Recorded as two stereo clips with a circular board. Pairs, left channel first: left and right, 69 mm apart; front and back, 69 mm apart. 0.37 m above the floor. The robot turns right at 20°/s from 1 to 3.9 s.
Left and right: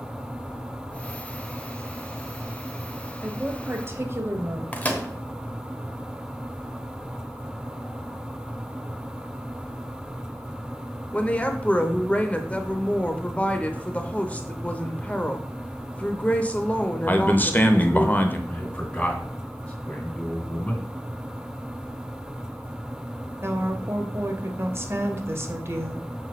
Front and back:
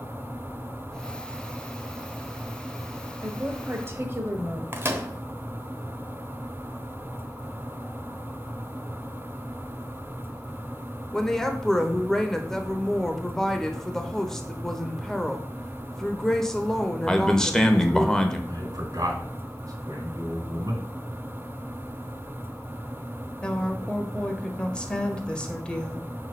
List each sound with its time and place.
3.2 s a woman speaking: 145° right, 1.3 m; by 4.6 s 130° right, 1.3 m
4.7 s a microwave: 145° left, 1.0 m
11.1 s a woman speaking: 70° left, 0.8 m
17.1 s a man speaking: 70° left, 0.8 m
18.5 s a man speaking: 160° left, 3 m
23.4 s a woman speaking: 65° right, 1.1 m